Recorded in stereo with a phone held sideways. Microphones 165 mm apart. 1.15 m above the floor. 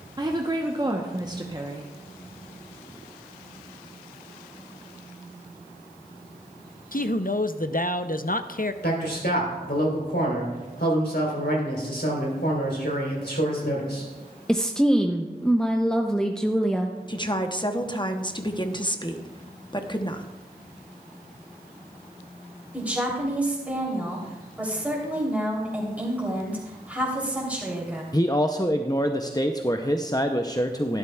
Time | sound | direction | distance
0.2 | a woman speaking | 25° right (ahead or behind) | 0.8 m
6.9 | a man speaking | 60° left (ahead or behind) | 0.6 m
8.8 | a man speaking | 85° left | 3.5 m
14.5 | a woman speaking | 5° left (ahead or behind) | 0.6 m
17.1 | a woman speaking | 30° left (ahead or behind) | 0.8 m
22.7 | a woman speaking | 10° right (ahead or behind) | 3 m
28.1 | a man speaking | 25° left (ahead or behind) | 0.5 m